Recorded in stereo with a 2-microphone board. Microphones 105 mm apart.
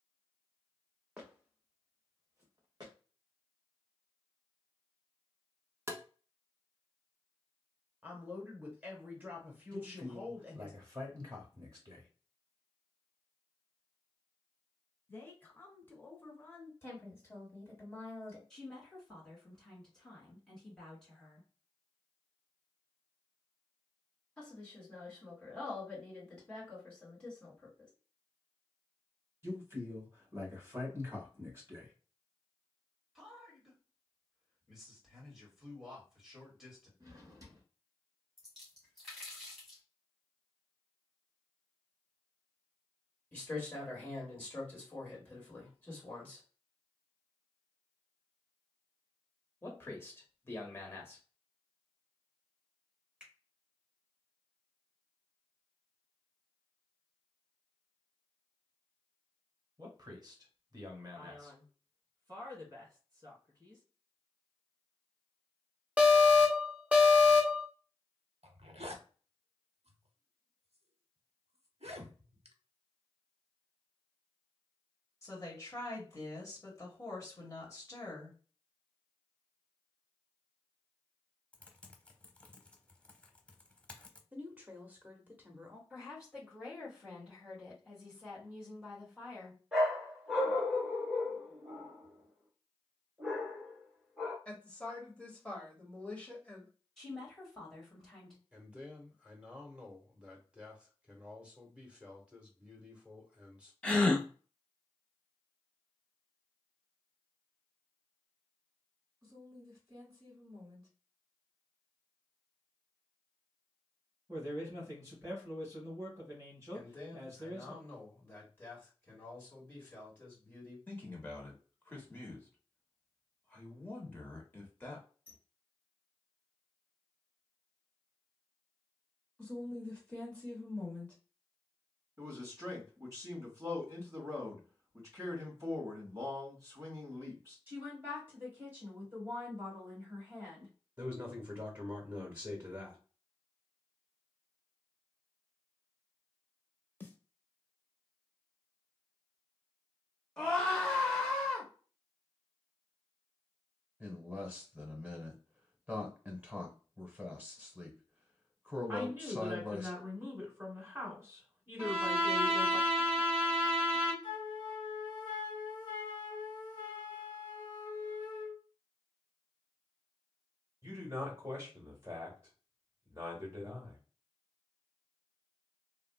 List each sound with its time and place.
1.2 s footsteps: 10° right (ahead or behind), 1.8 m; by 2.9 s 45° right (ahead or behind), 1.4 m
5.9 s tapping: 25° right (ahead or behind), 0.6 m
8.0 s a man speaking: 15° right (ahead or behind), 1.1 m
9.7 s a man speaking: 30° right (ahead or behind), 0.9 m
15.1 s a woman speaking: 20° left (ahead or behind), 1.0 m
16.8 s a woman speaking: 20° left (ahead or behind), 1.5 m
18.5 s a woman speaking: 5° left (ahead or behind), 2 m
24.4 s a woman speaking: 10° left (ahead or behind), 1.9 m
29.4 s a man speaking: 25° right (ahead or behind), 1.8 m
33.1 s a man speaking: centre (ahead or behind), 1.7 m
37.0 s a drawer: 35° right (ahead or behind), 1.4 m
38.4 s a splash: centre (ahead or behind), 1.8 m
43.3 s a man speaking: 15° left (ahead or behind), 1.6 m
49.6 s a man speaking: 25° left (ahead or behind), 1.2 m
53.2 s a finger snap: 10° right (ahead or behind), 1.2 m
59.8 s a man speaking: 40° right (ahead or behind), 1.0 m
61.1 s a man speaking: 35° right (ahead or behind), 1.9 m
66.0 s an alarm: 10° right (ahead or behind), 0.6 m
68.4 s a zipper: 75° right (ahead or behind), 0.6 m
75.2 s a woman speaking: 30° left (ahead or behind), 1.4 m
81.5 s typing on a keyboard: 10° left (ahead or behind), 0.6 m
84.3 s a woman speaking: 15° right (ahead or behind), 0.8 m
85.9 s a woman speaking: 10° right (ahead or behind), 1.7 m
89.7 s a dog barking: 5° right (ahead or behind), 1.5 m
94.5 s a woman speaking: 10° left (ahead or behind), 1.6 m
97.0 s a woman speaking: 5° left (ahead or behind), 1.8 m
98.5 s a man speaking: 10° right (ahead or behind), 1.0 m
103.8 s a gasp: 10° left (ahead or behind), 0.7 m
109.2 s a woman speaking: 30° right (ahead or behind), 1.5 m
114.3 s a man speaking: 30° right (ahead or behind), 1.8 m
116.7 s a man speaking: 20° left (ahead or behind), 1.6 m
120.9 s a man speaking: 15° left (ahead or behind), 1.0 m
125.3 s a squeak: 15° left (ahead or behind), 1.4 m
129.4 s a woman speaking: 15° left (ahead or behind), 1.0 m
132.2 s a man speaking: 30° right (ahead or behind), 2 m
137.7 s a woman speaking: 20° right (ahead or behind), 1.9 m
141.0 s a man speaking: 20° right (ahead or behind), 0.9 m
147.0 s a snare drum: 20° left (ahead or behind), 0.5 m
150.4 s a scream: 10° left (ahead or behind), 0.9 m
154.0 s a man speaking: 15° right (ahead or behind), 1.0 m
158.9 s a woman speaking: 25° right (ahead or behind), 1.3 m
161.8 s a violin: 20° right (ahead or behind), 1.5 m
164.2 s a flute: 50° left (ahead or behind), 1.4 m
170.8 s a man speaking: 25° right (ahead or behind), 1.1 m